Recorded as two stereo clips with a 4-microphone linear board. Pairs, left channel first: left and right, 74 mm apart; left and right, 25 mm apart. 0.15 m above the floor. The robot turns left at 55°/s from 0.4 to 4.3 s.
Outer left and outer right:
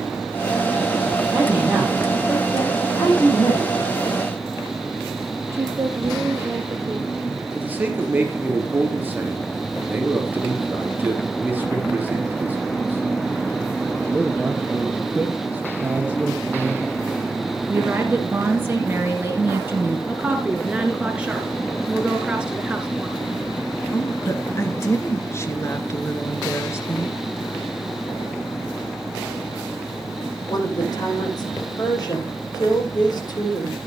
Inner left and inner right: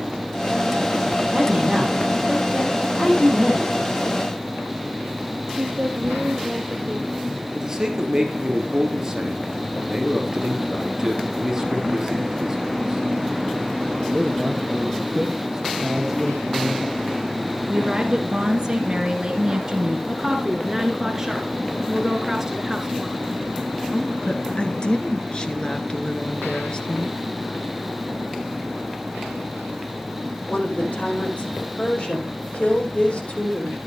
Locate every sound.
1.3 s a woman speaking: 150° right, 7 m; by 3.7 s 75° left, 7 m
5.5 s a woman speaking: 50° right (ahead or behind), 3.5 m
7.5 s a man speaking: 25° right (ahead or behind), 3 m
14.1 s a man speaking: 20° right (ahead or behind), 1.4 m
17.7 s a woman speaking: 25° right (ahead or behind), 2 m
20.1 s a woman speaking: 15° right (ahead or behind), 1.8 m
23.9 s a woman speaking: 40° left (ahead or behind), 2 m
30.5 s a woman speaking: 60° left (ahead or behind), 6 m